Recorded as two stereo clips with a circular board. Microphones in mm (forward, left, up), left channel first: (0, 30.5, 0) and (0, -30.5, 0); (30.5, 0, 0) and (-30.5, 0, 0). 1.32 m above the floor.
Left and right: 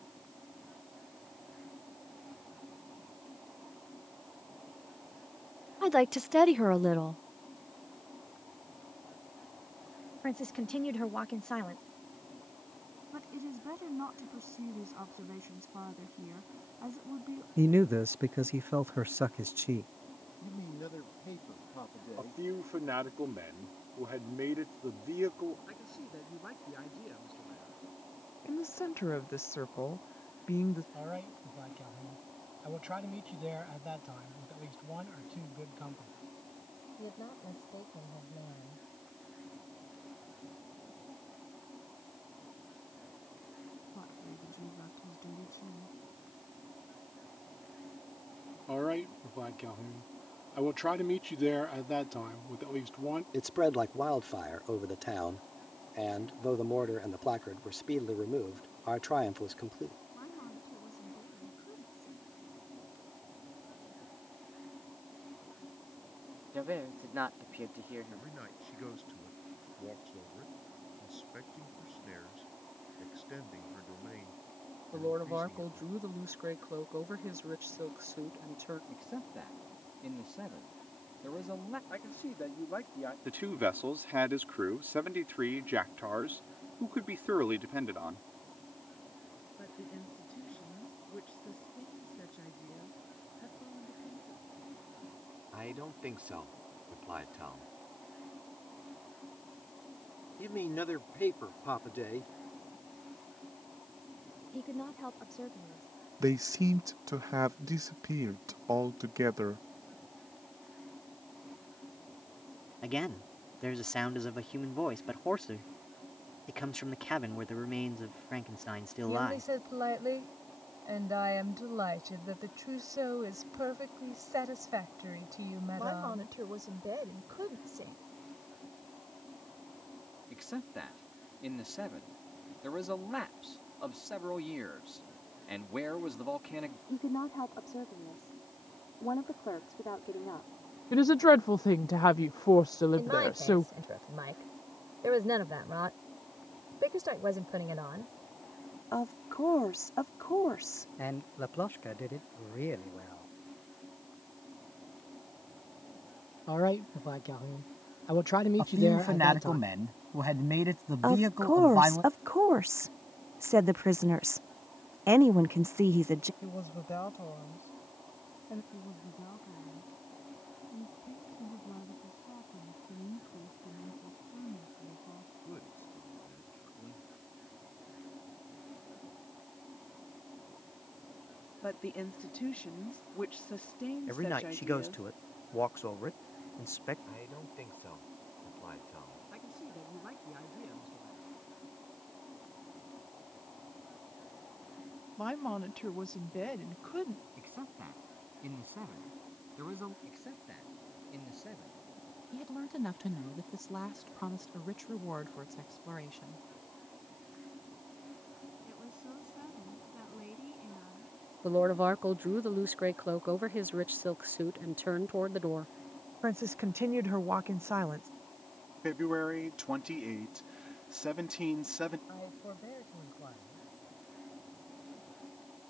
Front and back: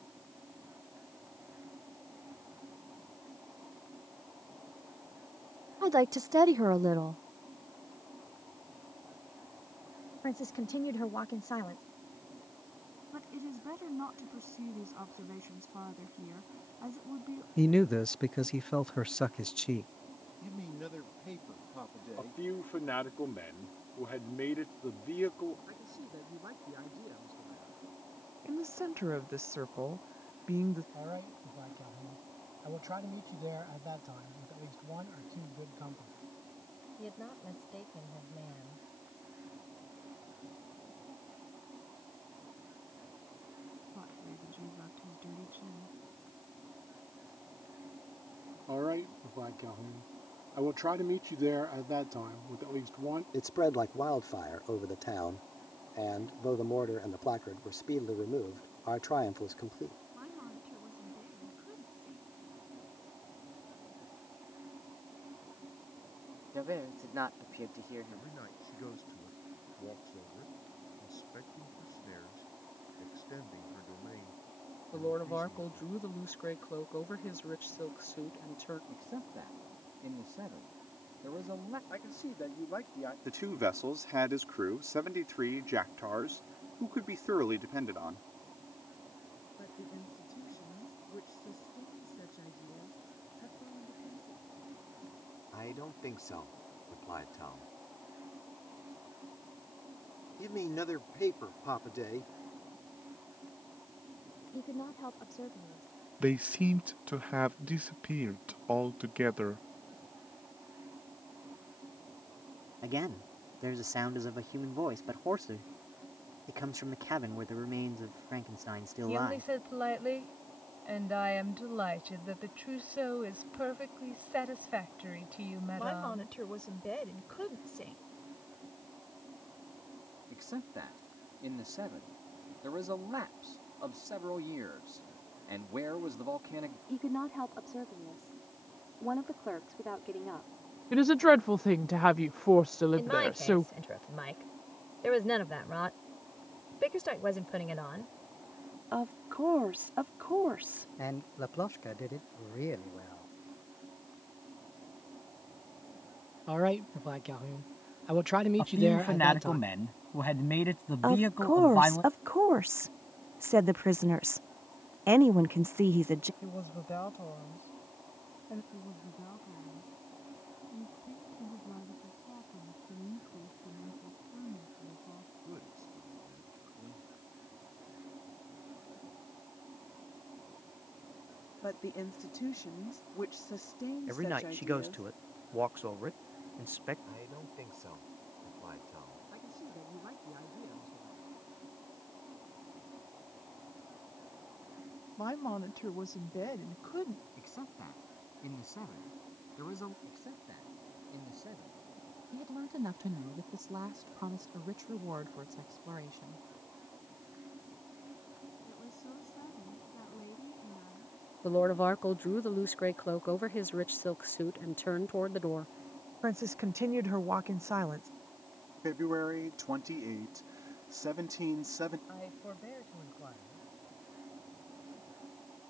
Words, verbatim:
I'd like to study her a little. Princess continued her walk in silence. But it is better not to pursue these observations farther here, as it would be... He knew this because he felt her suck his cheek. Give me another paper, Papa Day. A few fanatical men who had made it the vehicle... I can see that you like the idea, Mister Mayor. In the center of this circle, being the... All right, replied Calhoun. I will try to meet you there at that time with at least one or two good company. He had not mistaken his man. What ravens revert to dirty chin? All right, replied Calhoun. I will try to meet you there at that time with at least one... It spread like wildfire over the town, and though the mortar and the placard were speedily removed, our triumph was complete. Javert did not appear to hear him. Every night she goes to it, walks over it, inspecting for snares, extending her domain. The Lord of Arkle drew the loose gray cloak over his rich silk suit and turned... Except that, in the seventh, there was a... Le I can see that you like the... The two vessels had as crew seventy-three jack-tars, who could be thoroughly depended on. But the institution which sustained such ideas had fallen to pieces. I don't think so, replied Tom. Give me another paper, Papa Day. He could not help observing them. They seemed to have disappeared altogether. Again, there's a sound as of a human voice, but hoarser. It comes from the cabin where the remains of Frankenstein still lie. He only said politely, and I am delighted that the trousseau is perfectly satisfactory to you, madame. My monitor was in bed and couldn't sing. Except that, in the seventh, there was a lapse of several years. And where was the volcanic... He could not help observing this. One of the clerks, without getting up... It is a dreadful thing to have you forced to live in there, case, so... interrupted Mike. There was none of that rot. Bickerstite wasn't putting it on. Of course, of course. And Laploshka did it really well. All right, replied Calhoun. I will try to meet a you there. A few fanatical men who had made it the vehicle of, course, of violence. Of course, said the prisoners. Anyone can see he's a... He was without arms, and if he was without arms, he thinks he would rather be softened than increased in mental firmness of his off goods. But the institutions which sustain Every such night ideas... she goes to it, walks over it, inspects... I don't think so, replied Tom. I can see that you like the idea, Mister My monitor was in bed and couldn't. Except that, in the seventh, there was a... Except that, in the seventh. He had learned enough to know that this last promised a rich reward for its exploration. It was so sudden that Lady Anne... The Lord of Arkle drew the loose gray cloak over his rich silk suit and turned toward the door. Princess continued her walk in silence. February twenty-eighth, seventeen seventy... I forbear to inquire.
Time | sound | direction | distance
5.8 | a woman speaking | 175° right | ?
10.2 | a woman speaking | 10° left | ?
13.1 | a woman speaking | 135° right | ?
17.6 | a man speaking | 75° right | ?
20.4 | a man speaking | 95° left | ?
22.2 | a man speaking | 55° right | ?
25.7 | a man speaking | 170° left | ?
28.4 | a woman speaking | 135° left | ?
30.9 | a man speaking | 165° right | ?
37.0 | a woman speaking | 80° left | ?
43.9 | a woman speaking | 120° left | ?
48.7 | a man speaking | 175° left | ?
53.3 | a man speaking | straight ahead | ?
60.1 | a woman speaking | 115° left | ?
66.5 | a man speaking | 150° right | ?
68.1 | a man speaking | 5° right | ?
74.9 | a woman speaking | 50° right | ?
78.9 | a man speaking | 170° right | ?
81.9 | a man speaking | 35° left | ?
83.2 | a man speaking | 150° right | ?
89.6 | a woman speaking | 15° left | ?
95.5 | a man speaking | 25° right | ?
100.4 | a man speaking | 35° left | ?
104.5 | a woman speaking | 5° left | ?
106.2 | a man speaking | 115° right | ?
112.8 | a man speaking | 170° left | ?
119.1 | a woman speaking | 115° right | ?
125.8 | a woman speaking | 75° right | ?
130.3 | a man speaking | 175° right | ?
136.9 | a woman speaking | 85° left | ?
140.9 | a woman speaking | 85° left | ?
143.0 | a woman speaking | 80° right | ?
148.9 | a woman speaking | 120° left | ?
151.0 | a man speaking | 35° left | ?
156.5 | a man speaking | 100° left | ?
158.6 | a man speaking | 55° right | ?
161.0 | a woman speaking | 135° right | ?
166.4 | a woman speaking | 45° left | ?
168.7 | a woman speaking | 50° left | ?
175.4 | a man speaking | 145° left | ?
181.6 | a woman speaking | 20° left | ?
184.1 | a man speaking | 130° left | ?
187.1 | a man speaking | 145° left | ?
189.3 | a man speaking | 170° right | ?
195.2 | a woman speaking | 10° left | ?
197.4 | a man speaking | 35° right | ?
200.1 | a man speaking | straight behind | ?
202.3 | a woman speaking | 175° left | ?
208.7 | a woman speaking | 20° right | ?
211.4 | a woman speaking | 45° right | ?
216.2 | a woman speaking | 140° right | ?
218.8 | a man speaking | 170° right | ?
222.1 | a man speaking | 65° left | ?